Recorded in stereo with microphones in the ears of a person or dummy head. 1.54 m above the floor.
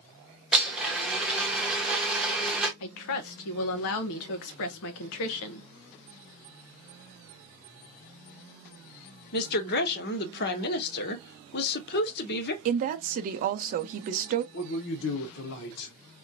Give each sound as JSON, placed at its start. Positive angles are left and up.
{"t": 0.5, "sound": "a blender", "side_deg": -5, "distance_m": 1.3}
{"t": 2.8, "sound": "a woman speaking", "side_deg": 65, "distance_m": 0.9}
{"t": 9.3, "sound": "a woman speaking", "side_deg": 55, "distance_m": 1.0}
{"t": 12.7, "sound": "a woman speaking", "side_deg": -45, "distance_m": 0.7}
{"t": 14.5, "sound": "a man speaking", "side_deg": 60, "distance_m": 1.1}